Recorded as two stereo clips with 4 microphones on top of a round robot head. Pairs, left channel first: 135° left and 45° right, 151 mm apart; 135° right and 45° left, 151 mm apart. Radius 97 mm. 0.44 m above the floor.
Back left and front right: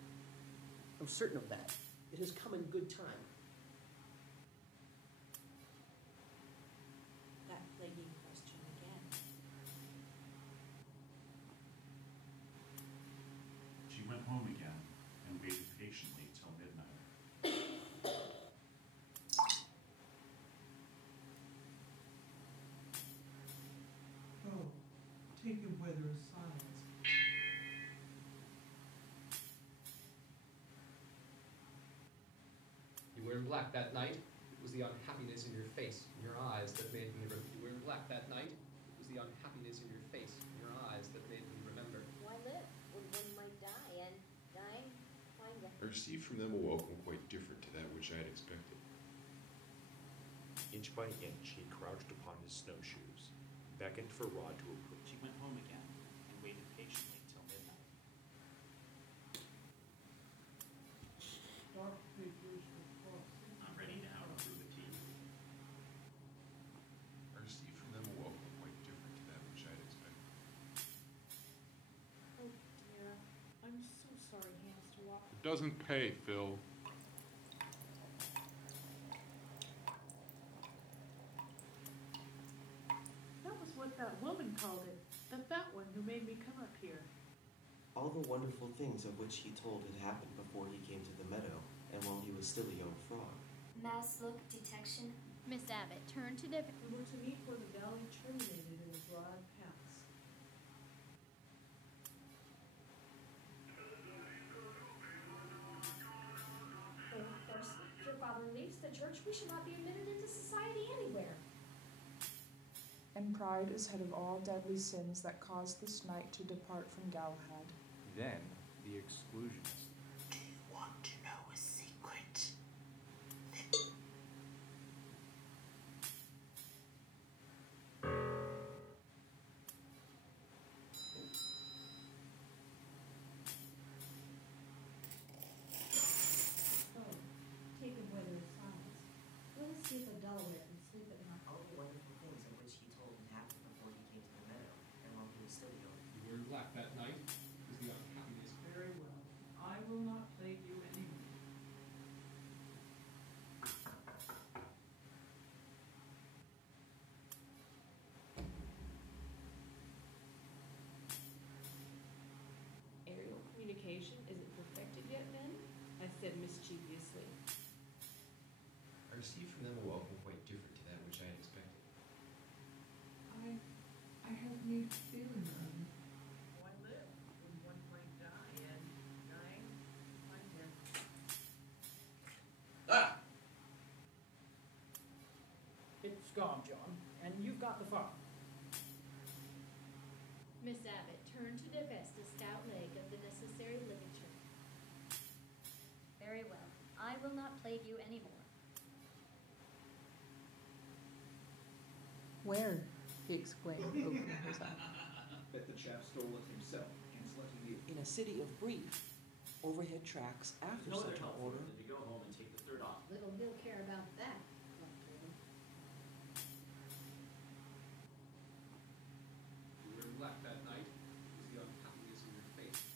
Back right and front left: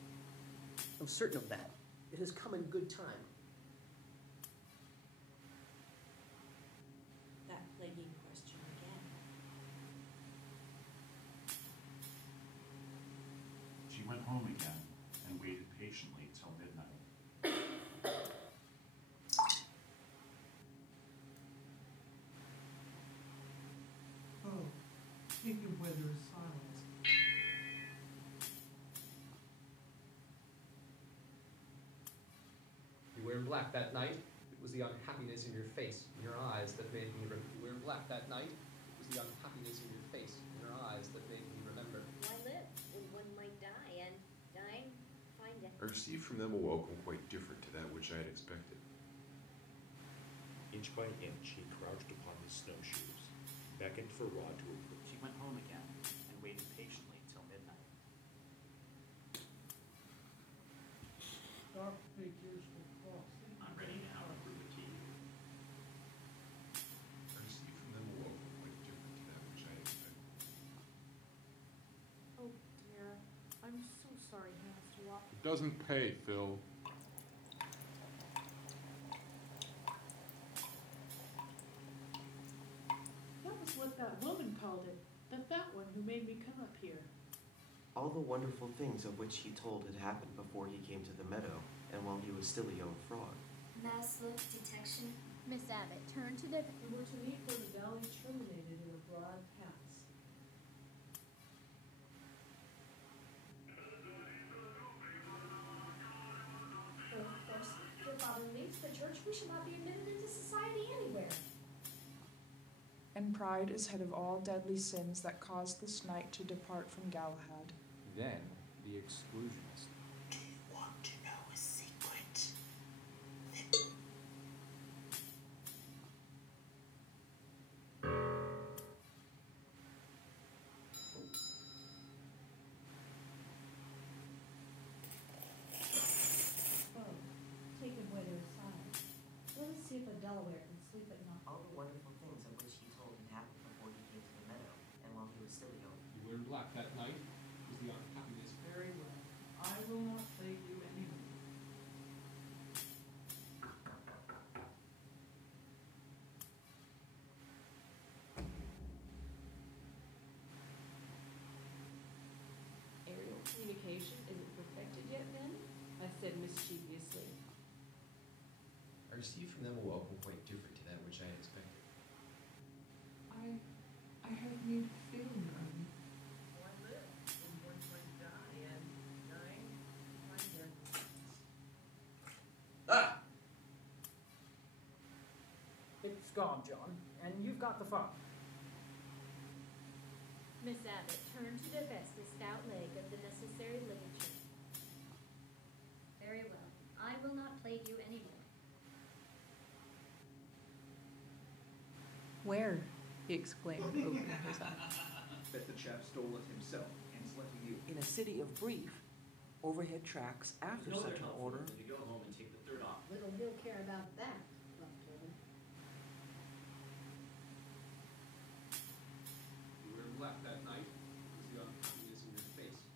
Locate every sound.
1.0 s a man speaking: 110° right, 0.8 m; by 3.3 s 15° right, 1.6 m
7.5 s a woman speaking: straight ahead, 2 m
13.9 s a man speaking: 25° right, 5 m
17.4 s a cough: 120° left, 1.2 m
19.3 s dripping: 65° right, 2 m
24.4 s a woman speaking: 50° right, 5 m
27.0 s a bell: 80° right, 2.5 m
33.1 s a man speaking: 30° right, 2.5 m
37.5 s a man speaking: 20° right, 2.0 m
42.2 s a woman speaking: 165° right, 1.2 m
45.8 s a man speaking: 155° left, 1.4 m
50.7 s a man speaking: 135° right, 1.3 m
55.0 s a man speaking: 30° right, 1.6 m
59.3 s writing: 55° right, 1.9 m
61.7 s a man speaking: 50° right, 2.5 m
63.6 s a man speaking: 100° left, 5 m
67.3 s a man speaking: 45° left, 2.5 m
72.4 s a woman speaking: 120° left, 1.5 m
75.3 s a man speaking: 35° left, 0.9 m
76.8 s dripping: 85° right, 0.8 m
83.4 s a woman speaking: 120° right, 1.4 m
88.0 s a man speaking: 125° left, 1.7 m
93.7 s a woman speaking: 50° left, 3 m
95.5 s a woman speaking: 55° left, 0.8 m
96.8 s a woman speaking: 100° left, 3.5 m
103.7 s singing: 80° right, 2 m
107.1 s a woman speaking: 90° left, 2.5 m
113.2 s a woman speaking: 50° right, 1.1 m
118.0 s a man speaking: 70° left, 0.9 m
120.3 s whispering: 125° right, 1.6 m
123.7 s a cowbell: 175° right, 0.6 m
128.0 s a piano: 60° left, 1.4 m
130.9 s a doorbell: 35° right, 2.5 m
135.0 s a dropped coin: 35° right, 1.2 m
136.9 s a woman speaking: 25° right, 2.5 m
141.5 s a man speaking: 125° left, 3 m
146.1 s a man speaking: 80° right, 5.5 m
148.6 s a woman speaking: 50° right, 4 m
153.6 s knocking: 70° left, 3.5 m
158.4 s an explosion: 70° right, 1.2 m
163.1 s a woman speaking: 100° left, 1.5 m
169.1 s a man speaking: 80° right, 3.5 m
173.3 s a woman speaking: 45° right, 5.5 m
176.5 s a woman speaking: 120° left, 5 m
180.8 s crushing: 65° right, 6 m
182.9 s a shout: 30° right, 3 m
186.0 s a man speaking: 70° right, 1.9 m
190.6 s a woman speaking: 120° left, 1.7 m
196.2 s a woman speaking: 45° left, 2.5 m
202.4 s a woman speaking: 125° left, 0.8 m
203.8 s laughter: 20° right, 4 m
205.5 s a man speaking: 140° left, 1.6 m
207.9 s a woman speaking: 30° right, 1.1 m
210.7 s a man speaking: 75° left, 5.5 m
213.1 s a woman speaking: 60° right, 5 m
219.8 s a man speaking: 30° right, 4.5 m